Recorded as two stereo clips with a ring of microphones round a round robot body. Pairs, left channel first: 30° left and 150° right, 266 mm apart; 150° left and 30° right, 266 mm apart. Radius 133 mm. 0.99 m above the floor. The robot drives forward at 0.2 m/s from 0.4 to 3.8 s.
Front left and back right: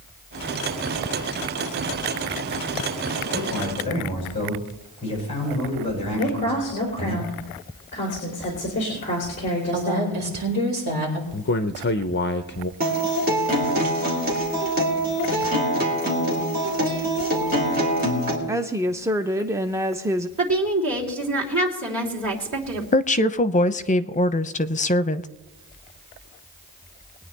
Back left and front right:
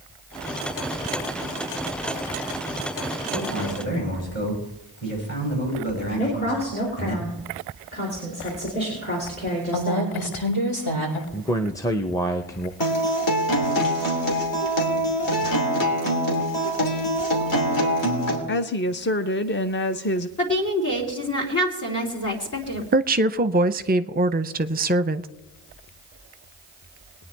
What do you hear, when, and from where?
3.3 s a man speaking: 100° left, 6 m
6.2 s a woman speaking: 95° left, 3.5 m
9.7 s a woman speaking: 155° left, 4.5 m
11.3 s a man speaking: 75° left, 0.6 m
12.8 s a guitar: 155° left, 3 m
18.5 s a woman speaking: 135° left, 0.5 m
20.4 s a woman speaking: 175° right, 3 m
22.9 s a woman speaking: 10° right, 0.5 m